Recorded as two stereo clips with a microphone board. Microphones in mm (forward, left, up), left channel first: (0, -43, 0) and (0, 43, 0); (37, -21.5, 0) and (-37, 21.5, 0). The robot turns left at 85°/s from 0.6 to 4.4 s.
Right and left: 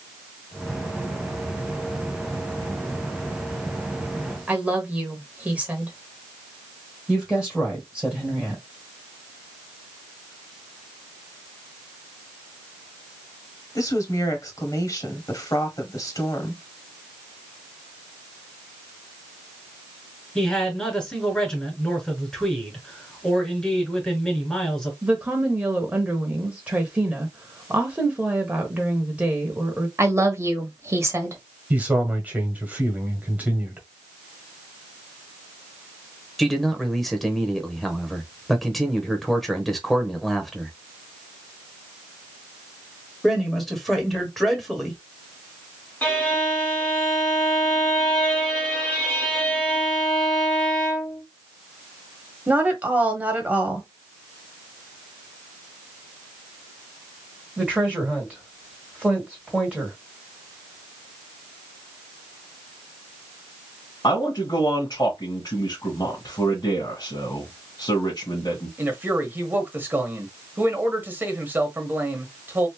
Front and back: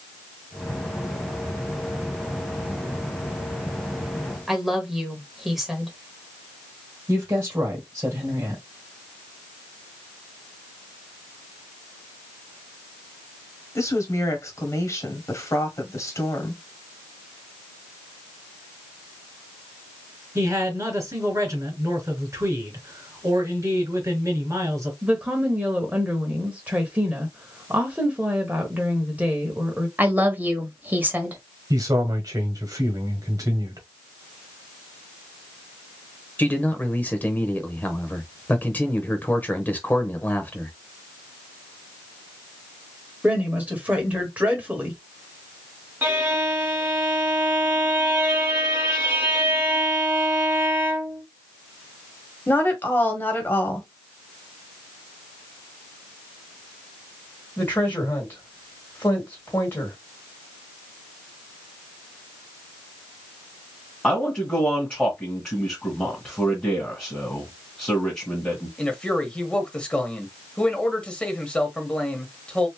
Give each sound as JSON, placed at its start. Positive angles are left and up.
{"t": 4.5, "sound": "a woman speaking", "azimuth_deg": 70, "distance_m": 1.4}
{"t": 7.1, "sound": "a woman speaking", "azimuth_deg": 180, "distance_m": 1.8}
{"t": 13.8, "sound": "a woman speaking", "azimuth_deg": -65, "distance_m": 1.4}
{"t": 20.4, "sound": "a man speaking", "azimuth_deg": -170, "distance_m": 2.5}
{"t": 25.0, "sound": "a woman speaking", "azimuth_deg": 125, "distance_m": 1.0}
{"t": 30.0, "sound": "a woman speaking", "azimuth_deg": 100, "distance_m": 1.2}
{"t": 31.7, "sound": "a man speaking", "azimuth_deg": 155, "distance_m": 1.3}
{"t": 36.4, "sound": "a man speaking", "azimuth_deg": 0, "distance_m": 0.9}
{"t": 43.2, "sound": "a man speaking", "azimuth_deg": -175, "distance_m": 1.6}
{"t": 46.0, "sound": "a violin", "azimuth_deg": -155, "distance_m": 1.8}
{"t": 52.5, "sound": "a woman speaking", "azimuth_deg": 25, "distance_m": 1.3}
{"t": 57.6, "sound": "a woman speaking", "azimuth_deg": 20, "distance_m": 1.9}
{"t": 64.0, "sound": "a man speaking", "azimuth_deg": -105, "distance_m": 1.6}
{"t": 68.8, "sound": "a man speaking", "azimuth_deg": 40, "distance_m": 1.2}